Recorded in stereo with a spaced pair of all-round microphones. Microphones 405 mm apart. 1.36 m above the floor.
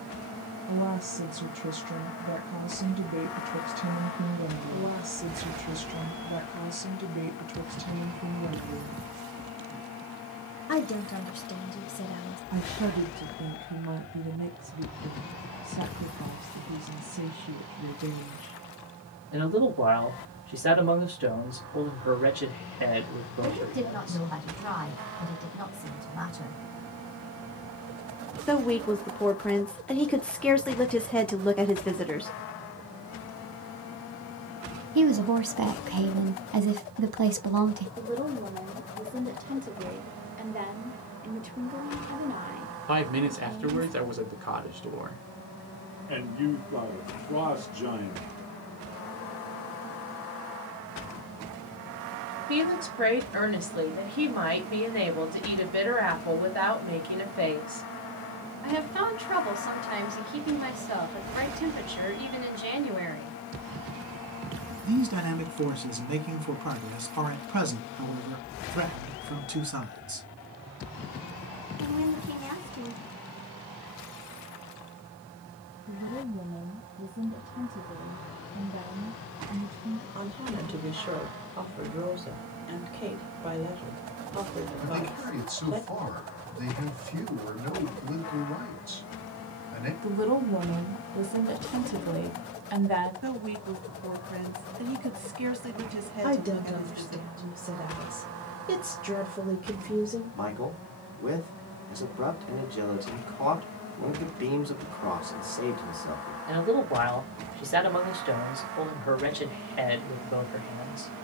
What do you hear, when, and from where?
0.7 s a woman speaking: 55° right (ahead or behind), 0.5 m
4.7 s a woman speaking: 50° right (ahead or behind), 0.9 m
10.7 s a woman speaking: 35° left (ahead or behind), 0.5 m
12.5 s a woman speaking: 60° right (ahead or behind), 0.5 m
19.3 s a man speaking: 90° right, 1.1 m
23.4 s a woman speaking: 85° right, 2 m
28.5 s a woman speaking: 5° left (ahead or behind), 0.5 m
35.0 s a woman speaking: 60° right (ahead or behind), 0.6 m
38.0 s a woman speaking: 20° right (ahead or behind), 0.9 m
42.9 s a man speaking: 40° right (ahead or behind), 0.8 m
46.1 s a man speaking: 60° right (ahead or behind), 1.3 m
52.5 s a woman speaking: 70° right (ahead or behind), 1.2 m
58.6 s a woman speaking: 60° right (ahead or behind), 0.9 m
64.8 s a man speaking: 45° right (ahead or behind), 0.8 m
71.8 s a woman speaking: 40° right (ahead or behind), 1.6 m
75.8 s a woman speaking: 35° right (ahead or behind), 1.2 m
80.2 s a woman speaking: 15° right (ahead or behind), 1.1 m
84.8 s a man speaking: 80° right, 1.7 m
90.0 s a woman speaking: 65° right (ahead or behind), 0.8 m
93.2 s a woman speaking: 65° right (ahead or behind), 0.8 m
96.2 s a woman speaking: 20° right (ahead or behind), 0.6 m
100.3 s a man speaking: 55° right (ahead or behind), 1.4 m
106.5 s a man speaking: 75° right (ahead or behind), 1.4 m